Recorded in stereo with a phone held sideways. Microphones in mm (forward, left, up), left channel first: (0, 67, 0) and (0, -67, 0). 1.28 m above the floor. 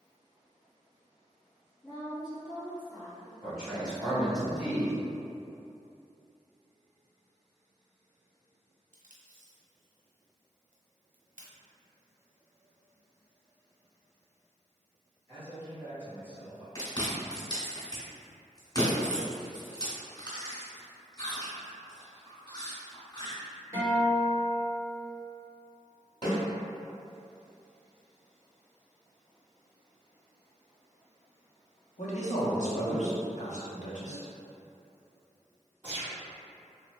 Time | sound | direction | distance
1.8 | a woman speaking | 30° left (ahead or behind) | 1.3 m
3.4 | a man speaking | 5° right (ahead or behind) | 1.2 m
8.9 | tape being pulled | 75° right (ahead or behind) | 0.6 m
15.3 | a man speaking | 15° left (ahead or behind) | 1.7 m
16.8 | chewing | 35° left (ahead or behind) | 1.3 m
23.7 | a guitar | 25° left (ahead or behind) | 1.5 m
26.2 | a snare drum | 35° left (ahead or behind) | 1.5 m
32.0 | a man speaking | 65° left (ahead or behind) | 0.8 m
35.8 | a gunshot | 35° left (ahead or behind) | 1.7 m